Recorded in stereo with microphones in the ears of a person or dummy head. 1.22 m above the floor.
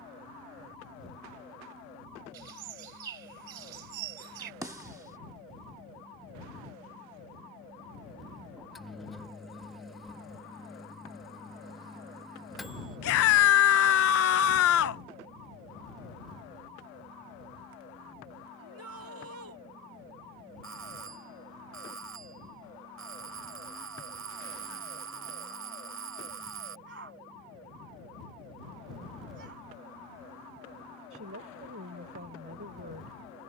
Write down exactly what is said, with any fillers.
She looked at me and was saying another word.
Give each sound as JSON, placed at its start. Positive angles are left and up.
{"t": 2.3, "sound": "a bird", "side_deg": -65}
{"t": 4.6, "sound": "a snare drum", "side_deg": -15}
{"t": 8.6, "sound": "a microwave", "side_deg": 0}
{"t": 13.0, "sound": "a scream", "side_deg": 80}
{"t": 18.6, "sound": "a shout", "side_deg": -90}
{"t": 20.6, "sound": "a doorbell", "side_deg": -85}
{"t": 26.9, "sound": "a shout", "side_deg": -65}
{"t": 31.1, "sound": "a woman speaking", "side_deg": -50}